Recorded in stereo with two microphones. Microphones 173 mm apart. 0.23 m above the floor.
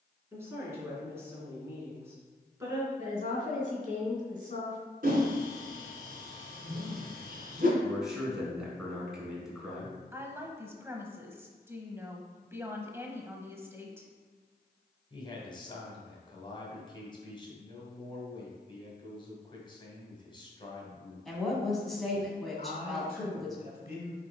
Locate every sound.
0.3 s a woman speaking: 15° right (ahead or behind), 3 m
3.0 s a woman speaking: 40° left (ahead or behind), 2 m
5.0 s a whoosh: 55° right (ahead or behind), 2.5 m
7.8 s a man speaking: 5° right (ahead or behind), 2.5 m
10.1 s a woman speaking: 15° right (ahead or behind), 1.0 m
15.1 s a man speaking: 30° left (ahead or behind), 1.8 m
21.2 s a woman speaking: centre (ahead or behind), 1.8 m
22.6 s a man speaking: 35° left (ahead or behind), 2 m